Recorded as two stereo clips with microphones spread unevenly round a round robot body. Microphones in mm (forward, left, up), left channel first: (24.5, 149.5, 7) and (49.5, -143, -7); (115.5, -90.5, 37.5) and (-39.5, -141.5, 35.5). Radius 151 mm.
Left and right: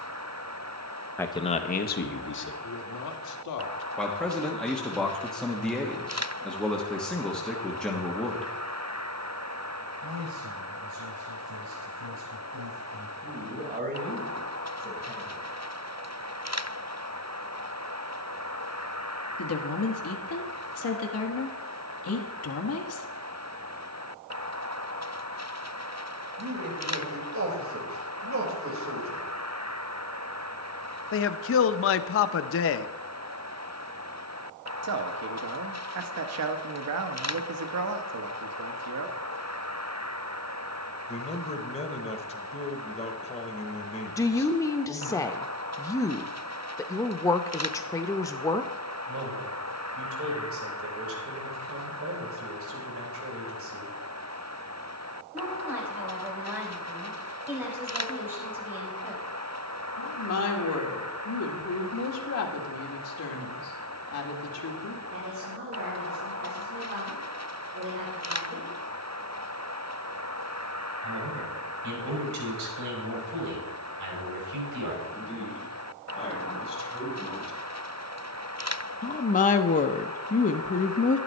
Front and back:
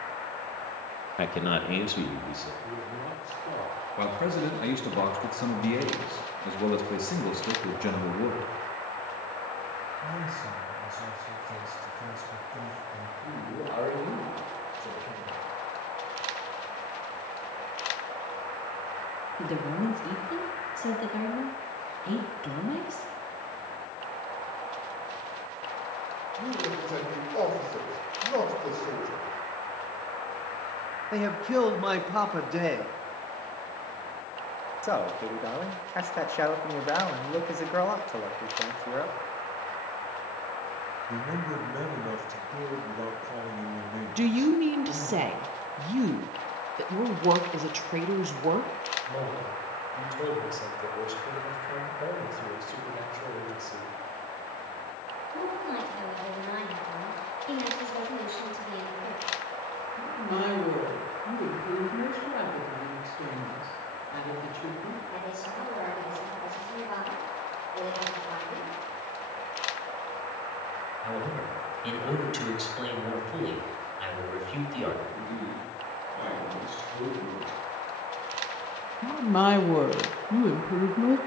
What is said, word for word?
I cannot answer you, he said. We have not stopped. While president, I used to box with some of the aides, as well as play single stick with General Wood. Mason was also face to face with death and who are you? said Campbell. Did the Romans eat them? Said the gardener. Eight dormice? You represent the officers, not the soldiers. They have killed my Papa Day. So, Katie darling, cast that shadow from your brow and look as a girl ought to look who flanks Europe. They numbered men enough to build without calling in their neighbors. Do you mean to say, you, that your work is a traitor's work? Mama, you told me something which could have come only through a supernatural agency. More point, however, than I have done, he left his resolution to the inquirer. On my word, you improve most rapidly in externals. Added the trooper. I guess my word has some questions from your father. Will it help to find him? However, in order to explain more fully, I will refute the argument. Indeed, I most hope not. On my word, you improve most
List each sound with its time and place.
1.2 s a man speaking: 10° left, 0.7 m; by 2.5 s 50° left, 1.4 m
2.6 s a man speaking: 75° left, 1.6 m
4.0 s a man speaking: 5° left, 1.3 m
10.0 s a man speaking: 95° right, 4.5 m
13.2 s a man speaking: 25° right, 3.5 m
19.4 s a woman speaking: 65° left, 1.4 m
26.4 s a man speaking: 45° right, 4 m
31.1 s a man speaking: 115° left, 0.5 m
34.8 s a man speaking: 55° right, 1.1 m
41.1 s a man speaking: 150° left, 1.0 m
44.2 s a woman speaking: 175° left, 0.5 m
49.1 s a man speaking: 45° right, 4 m
55.3 s a woman speaking: 5° right, 4.5 m
60.0 s a woman speaking: 60° left, 2 m
65.1 s a woman speaking: 40° right, 4 m
71.0 s a man speaking: 70° right, 5 m
75.0 s a man speaking: 25° left, 6.5 m
79.0 s a woman speaking: 85° left, 0.6 m